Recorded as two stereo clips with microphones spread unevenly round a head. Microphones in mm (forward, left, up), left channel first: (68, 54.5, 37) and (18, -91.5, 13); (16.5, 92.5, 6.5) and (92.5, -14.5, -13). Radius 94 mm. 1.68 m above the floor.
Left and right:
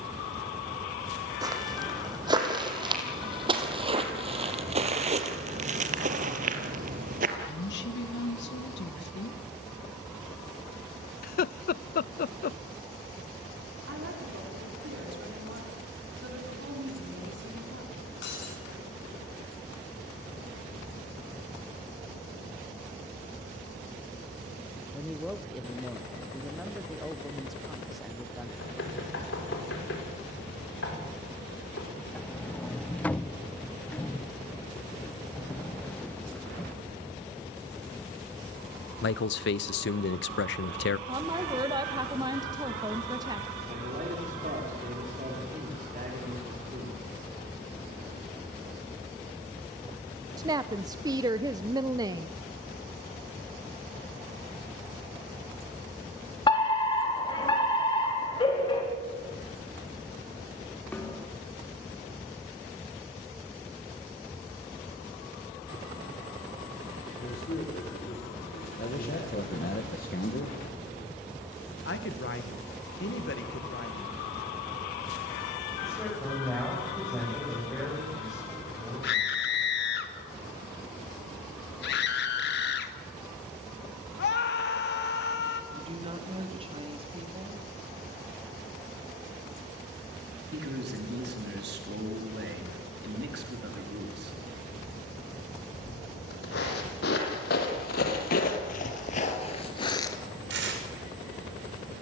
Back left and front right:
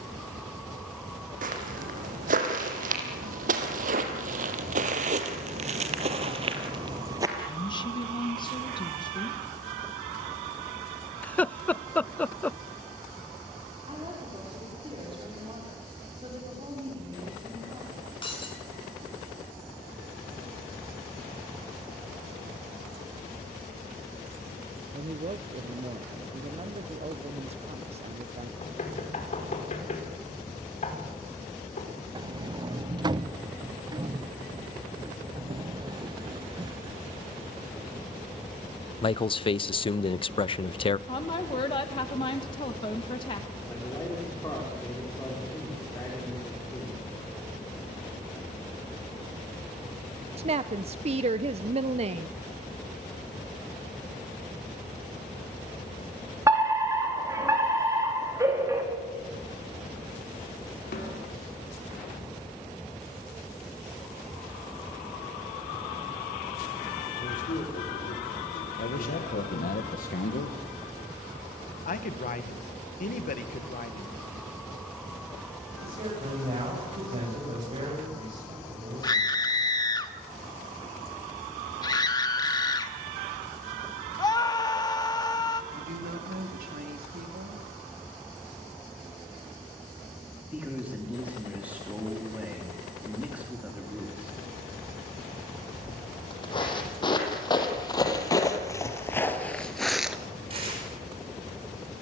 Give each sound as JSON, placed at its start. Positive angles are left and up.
{"t": 1.4, "sound": "footsteps", "azimuth_deg": -40, "distance_m": 4.5}
{"t": 7.4, "sound": "a woman speaking", "azimuth_deg": 70, "distance_m": 2.0}
{"t": 11.2, "sound": "laughter", "azimuth_deg": 50, "distance_m": 0.5}
{"t": 13.9, "sound": "a woman speaking", "azimuth_deg": -125, "distance_m": 5.5}
{"t": 18.2, "sound": "breaking glass", "azimuth_deg": 80, "distance_m": 7.0}
{"t": 24.9, "sound": "a man speaking", "azimuth_deg": -15, "distance_m": 0.8}
{"t": 28.6, "sound": "knocking", "azimuth_deg": 95, "distance_m": 5.0}
{"t": 32.1, "sound": "a sliding door", "azimuth_deg": 0, "distance_m": 0.5}
{"t": 39.0, "sound": "a man speaking", "azimuth_deg": 75, "distance_m": 0.7}
{"t": 41.1, "sound": "a woman speaking", "azimuth_deg": 175, "distance_m": 1.2}
{"t": 43.7, "sound": "a man speaking", "azimuth_deg": -160, "distance_m": 5.5}
{"t": 50.4, "sound": "a woman speaking", "azimuth_deg": -45, "distance_m": 0.6}
{"t": 56.5, "sound": "a fire alarm", "azimuth_deg": 10, "distance_m": 6.0}
{"t": 60.9, "sound": "a snare drum", "azimuth_deg": 150, "distance_m": 3.0}
{"t": 67.2, "sound": "a man speaking", "azimuth_deg": 115, "distance_m": 4.0}
{"t": 68.8, "sound": "a man speaking", "azimuth_deg": 115, "distance_m": 1.7}
{"t": 71.8, "sound": "a man speaking", "azimuth_deg": 105, "distance_m": 2.0}
{"t": 75.8, "sound": "a man speaking", "azimuth_deg": -15, "distance_m": 9.5}
{"t": 79.0, "sound": "a scream", "azimuth_deg": 70, "distance_m": 2.5}
{"t": 85.7, "sound": "a woman speaking", "azimuth_deg": -55, "distance_m": 2.5}
{"t": 90.5, "sound": "a man speaking", "azimuth_deg": -140, "distance_m": 3.5}
{"t": 95.7, "sound": "footsteps", "azimuth_deg": 80, "distance_m": 6.0}
{"t": 100.5, "sound": "tearing paper", "azimuth_deg": -120, "distance_m": 6.0}